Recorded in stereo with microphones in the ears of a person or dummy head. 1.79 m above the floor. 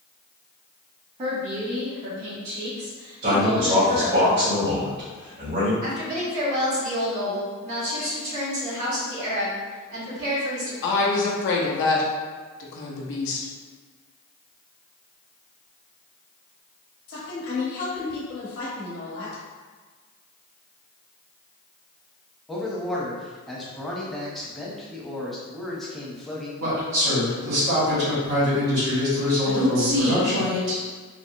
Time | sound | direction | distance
1.2 | a woman speaking | 25° right (ahead or behind) | 0.6 m
3.2 | a man speaking | 50° right (ahead or behind) | 1.7 m
5.8 | a woman speaking | 75° right (ahead or behind) | 1.8 m
10.8 | a woman speaking | 70° left (ahead or behind) | 0.8 m
17.1 | a woman speaking | 55° left (ahead or behind) | 1.3 m
22.5 | a man speaking | 5° left (ahead or behind) | 0.6 m
26.6 | a man speaking | 70° right (ahead or behind) | 1.7 m
29.5 | a woman speaking | 65° right (ahead or behind) | 0.6 m